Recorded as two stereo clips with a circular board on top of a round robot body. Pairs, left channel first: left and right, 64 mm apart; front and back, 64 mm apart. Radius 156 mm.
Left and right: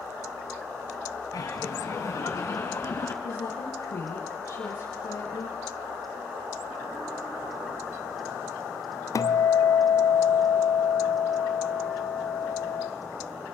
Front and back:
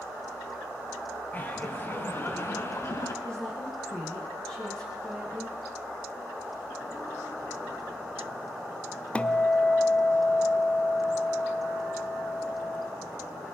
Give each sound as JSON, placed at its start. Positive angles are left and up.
{"t": 1.3, "sound": "laughter", "azimuth_deg": 60, "distance_m": 3.0}
{"t": 3.2, "sound": "a woman speaking", "azimuth_deg": 70, "distance_m": 6.0}
{"t": 9.2, "sound": "a guitar", "azimuth_deg": 70, "distance_m": 0.9}